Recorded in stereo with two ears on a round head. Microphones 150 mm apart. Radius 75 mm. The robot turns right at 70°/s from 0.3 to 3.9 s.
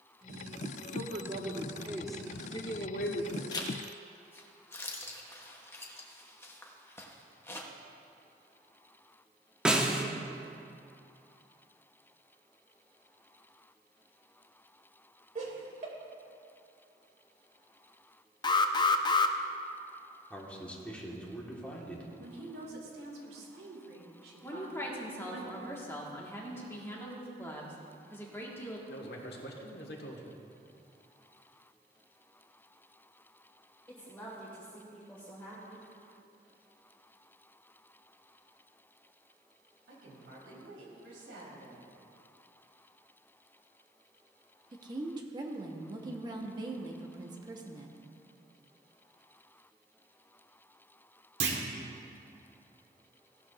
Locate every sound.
0.9 s a woman speaking: 80° right, 1.2 m; by 3.4 s 90° left, 1.2 m
3.5 s a zipper: 25° left (ahead or behind), 1.0 m; by 7.7 s 15° left (ahead or behind), 1.0 m
9.7 s a snare drum: 5° right (ahead or behind), 0.9 m
15.3 s laughter: 45° right (ahead or behind), 3 m
18.4 s an alarm: 25° left (ahead or behind), 0.5 m
20.3 s a man speaking: 10° left (ahead or behind), 1.8 m
22.2 s a woman speaking: 70° right (ahead or behind), 2.5 m
24.4 s a woman speaking: 15° left (ahead or behind), 1.8 m
28.9 s a man speaking: 70° left (ahead or behind), 1.7 m
33.9 s a woman speaking: 10° left (ahead or behind), 2 m
39.9 s a woman speaking: 80° right, 3.5 m
44.7 s a woman speaking: 25° right (ahead or behind), 1.2 m
51.4 s a clunk: 75° right (ahead or behind), 1.5 m